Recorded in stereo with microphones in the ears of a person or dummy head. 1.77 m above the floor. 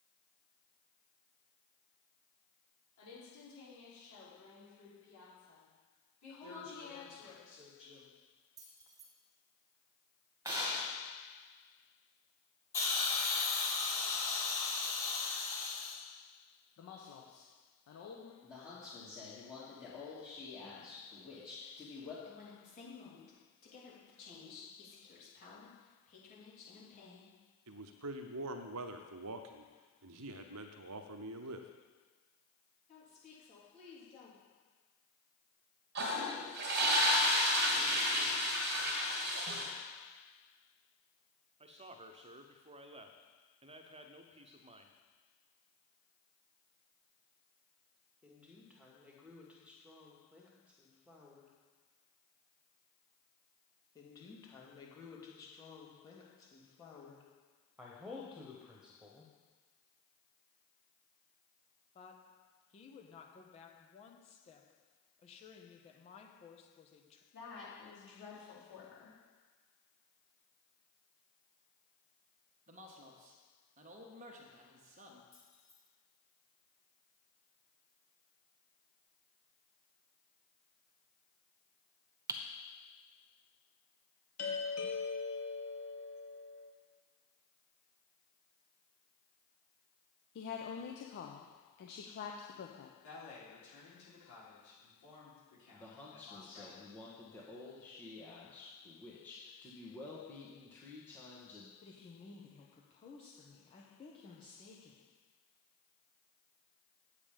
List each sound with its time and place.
3.0 s a woman speaking: 75° left (ahead or behind), 5 m; by 7.4 s 70° left (ahead or behind), 6 m
6.4 s a woman speaking: 70° left (ahead or behind), 3.5 m
8.6 s keys jangling: 20° right (ahead or behind), 0.9 m
10.4 s a gunshot: 15° right (ahead or behind), 1.2 m
12.7 s a hiss: 10° left (ahead or behind), 2.0 m
16.8 s a man speaking: 75° left (ahead or behind), 1.3 m
18.4 s a man speaking: 20° left (ahead or behind), 2.5 m
22.2 s a woman speaking: 40° left (ahead or behind), 3.5 m
27.7 s a man speaking: 75° right (ahead or behind), 0.7 m
32.9 s a woman speaking: 35° left (ahead or behind), 3 m
36.0 s a toilet flushing: 55° right (ahead or behind), 1.9 m
41.6 s a man speaking: 30° right (ahead or behind), 0.7 m
48.2 s a woman speaking: 5° right (ahead or behind), 2 m
54.0 s a woman speaking: 20° left (ahead or behind), 2 m
57.8 s a man speaking: 5° right (ahead or behind), 1.0 m
62.0 s a woman speaking: 30° left (ahead or behind), 1.2 m
67.3 s a woman speaking: 55° left (ahead or behind), 3.5 m
72.7 s a man speaking: 40° right (ahead or behind), 1.4 m
75.3 s keys jangling: 50° left (ahead or behind), 4.5 m
82.3 s typing on a keyboard: 15° right (ahead or behind), 0.7 m
84.4 s a doorbell: 80° left, 2.5 m
90.3 s a woman speaking: 55° left (ahead or behind), 0.9 m
93.0 s a man speaking: 85° left, 5 m
95.7 s a man speaking: 10° left (ahead or behind), 1.5 m
101.8 s a woman speaking: 30° left (ahead or behind), 1.3 m